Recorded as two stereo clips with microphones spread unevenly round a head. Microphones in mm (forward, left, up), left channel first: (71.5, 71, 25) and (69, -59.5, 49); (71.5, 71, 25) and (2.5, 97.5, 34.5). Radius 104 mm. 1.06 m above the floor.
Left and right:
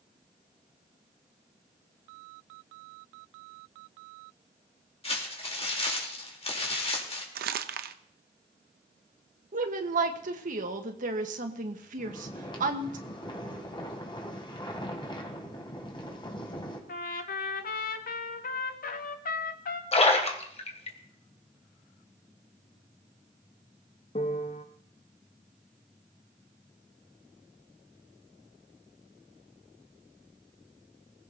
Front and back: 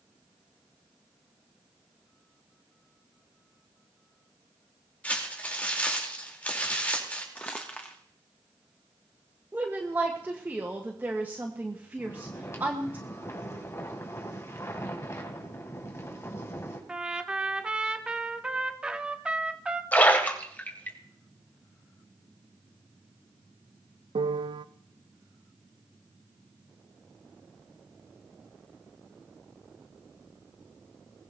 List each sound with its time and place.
5.0 s crumpling: 50° left, 4 m
7.3 s crumpling: 100° right, 0.7 m
9.5 s a woman speaking: 125° right, 1.3 m
12.0 s snoring: 35° left, 3 m
16.9 s a trumpet: 85° left, 1.2 m
19.9 s a splash: 50° left, 2.5 m
24.1 s a piano: 145° left, 0.5 m